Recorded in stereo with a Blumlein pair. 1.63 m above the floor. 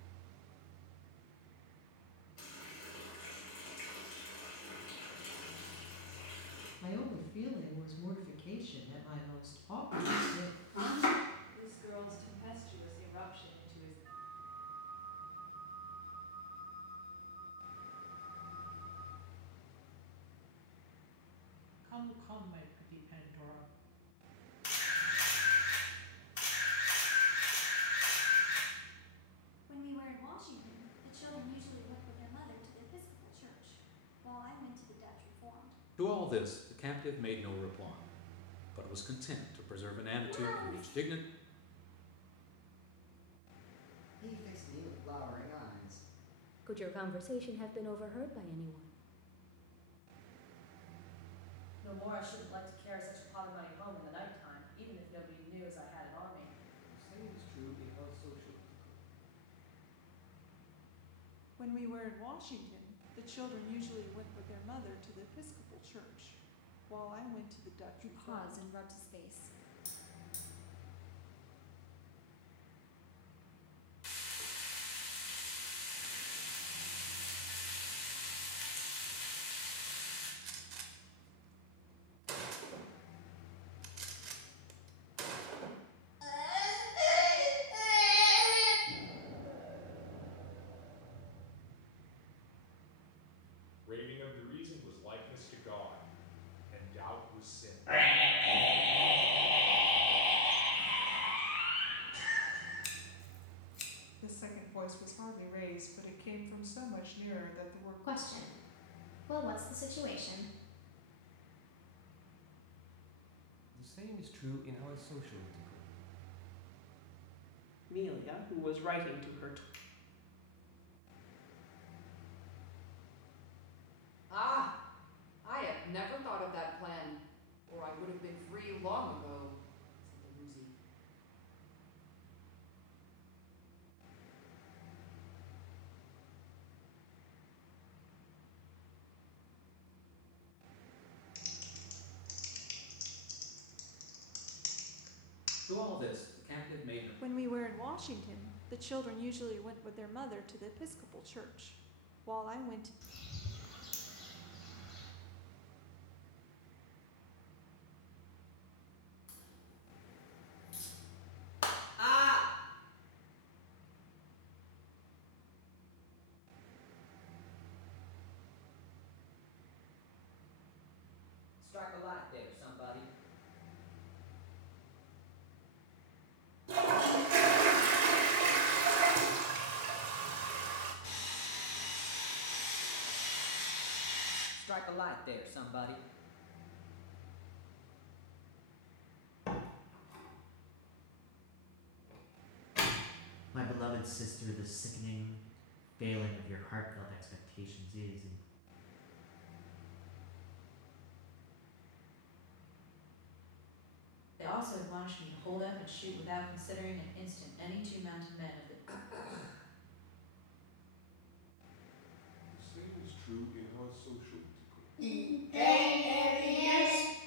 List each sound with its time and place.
2.4 s a running tap: 50° left, 2 m
6.8 s a woman speaking: 30° left, 1.5 m
9.9 s chopping: 70° left, 2 m
11.6 s a woman speaking: 60° left, 1.6 m
14.1 s a flute: 15° right, 0.6 m
21.8 s a woman speaking: 50° right, 0.7 m
24.6 s a camera shutter: 60° left, 1.4 m
29.7 s a woman speaking: 60° left, 1.3 m
36.0 s a man speaking: 35° left, 0.8 m
40.2 s a child speaking: 50° left, 1.7 m
44.2 s a man speaking: 40° left, 2 m
46.7 s a woman speaking: 5° left, 0.6 m
51.8 s a woman speaking: 55° left, 2.5 m
56.9 s a man speaking: 45° left, 2.5 m
61.6 s a woman speaking: 35° left, 0.7 m
68.0 s a woman speaking: 50° left, 0.6 m
69.8 s a bell: 60° left, 1.0 m
74.0 s frying: 40° left, 1.2 m
80.4 s a gunshot: 35° right, 0.6 m
86.2 s a baby crying: 40° left, 1.9 m
88.9 s an explosion: 45° left, 2.5 m
93.9 s a man speaking: 55° left, 1.6 m
97.9 s a scream: 55° left, 2.5 m
102.8 s scissors: 35° left, 0.8 m
104.2 s a woman speaking: 65° left, 0.7 m
108.0 s a woman speaking: 65° left, 0.9 m
113.7 s a man speaking: 5° right, 0.8 m
117.9 s a woman speaking: 45° left, 0.9 m
119.7 s a finger snap: 55° left, 1.0 m
124.3 s a woman speaking: 45° left, 1.3 m
141.3 s typing on a keyboard: 55° left, 0.6 m
145.7 s a man speaking: 65° left, 1.3 m
147.2 s a woman speaking: 20° right, 0.5 m
153.0 s a bird: 25° left, 1.0 m
159.3 s a crack: 45° left, 2.5 m
161.6 s a scream: 65° left, 1.1 m
171.6 s a man speaking: 40° left, 1.4 m
176.7 s a toilet flushing: 55° right, 0.6 m
181.0 s sawing: 55° left, 1.5 m
184.6 s a man speaking: 65° left, 0.5 m
189.5 s a door slam: 40° left, 1.2 m
193.5 s a man speaking: 25° left, 1.4 m
204.4 s a woman speaking: 60° left, 2 m
208.9 s throat clearing: 35° left, 1.0 m
212.5 s a man speaking: 60° left, 1.0 m
215.0 s singing: 50° left, 2.5 m